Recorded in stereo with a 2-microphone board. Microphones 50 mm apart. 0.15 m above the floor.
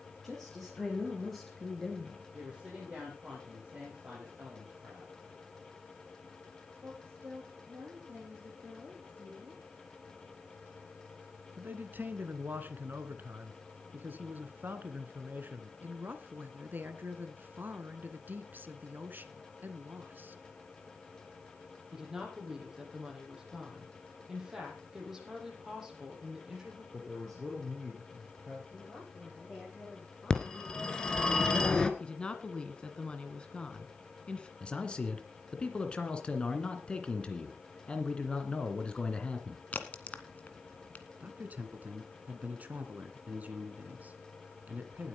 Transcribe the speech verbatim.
Justice, I know, must condemn. We were sitting down talking, saying by the fellows crowd. Folks still learn things if they're late, Stevie. But they detained him in Washington overtime because he was a fountain of information. In rough weather, they are driven far into the deeps of the ocean and lost. He did not believe that the money was gone. In fact, it was hardly possible in the interval. But there was little need. He did not believe that the money was gone. In As I see it, the people of Charleston are not taking to you, and we do not know what is going to happen. Doctor Templeton had been a traveler in his younger days, and at Paris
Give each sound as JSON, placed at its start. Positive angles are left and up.
{"t": 0.2, "sound": "a woman speaking", "side_deg": 5, "distance_m": 4.0}
{"t": 2.3, "sound": "a woman speaking", "side_deg": -25, "distance_m": 6.5}
{"t": 6.8, "sound": "a woman speaking", "side_deg": -35, "distance_m": 4.5}
{"t": 11.6, "sound": "a man speaking", "side_deg": -40, "distance_m": 1.6}
{"t": 15.8, "sound": "a woman speaking", "side_deg": -40, "distance_m": 1.3}
{"t": 21.9, "sound": "a woman speaking", "side_deg": -10, "distance_m": 6.0}
{"t": 26.9, "sound": "a man speaking", "side_deg": 10, "distance_m": 3.5}
{"t": 28.7, "sound": "a woman speaking", "side_deg": 15, "distance_m": 8.0}
{"t": 30.3, "sound": "a phone ringing", "side_deg": 20, "distance_m": 1.5}
{"t": 32.0, "sound": "a woman speaking", "side_deg": 20, "distance_m": 1.6}
{"t": 34.6, "sound": "a man speaking", "side_deg": 20, "distance_m": 2.0}
{"t": 39.7, "sound": "a crack", "side_deg": 30, "distance_m": 1.6}
{"t": 41.2, "sound": "a man speaking", "side_deg": -35, "distance_m": 2.0}